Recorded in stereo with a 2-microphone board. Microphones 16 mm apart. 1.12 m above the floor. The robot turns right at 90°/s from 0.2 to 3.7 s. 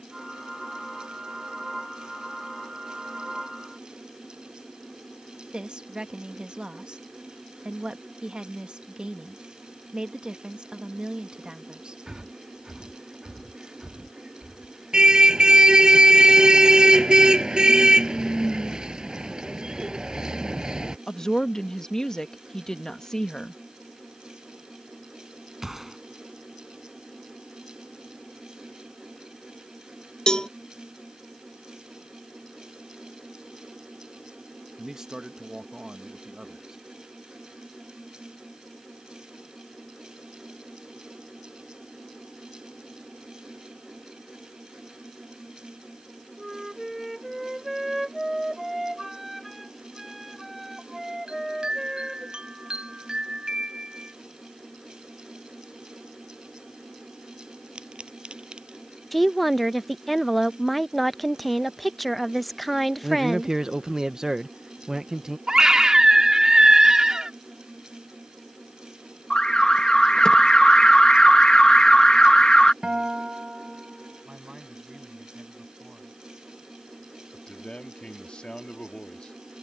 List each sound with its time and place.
5.5 s a woman speaking: 70° right (ahead or behind)
12.1 s breathing: 40° right (ahead or behind)
14.9 s a car horn: 60° right (ahead or behind)
21.1 s a woman speaking: 35° left (ahead or behind)
25.6 s a gunshot: 15° right (ahead or behind)
30.3 s a cowbell: 55° left (ahead or behind)
34.8 s a man speaking: 40° right (ahead or behind)
46.4 s a flute: 15° right (ahead or behind)
51.3 s a chime: 65° right (ahead or behind)
57.8 s a pop: 85° right
59.1 s a woman speaking: centre (ahead or behind)
63.0 s a man speaking: 35° right (ahead or behind)
65.5 s a scream: 40° right (ahead or behind)
69.3 s an alarm: 60° left (ahead or behind)
72.8 s a guitar: 55° right (ahead or behind)
74.2 s a man speaking: 45° right (ahead or behind)
77.3 s a man speaking: 80° left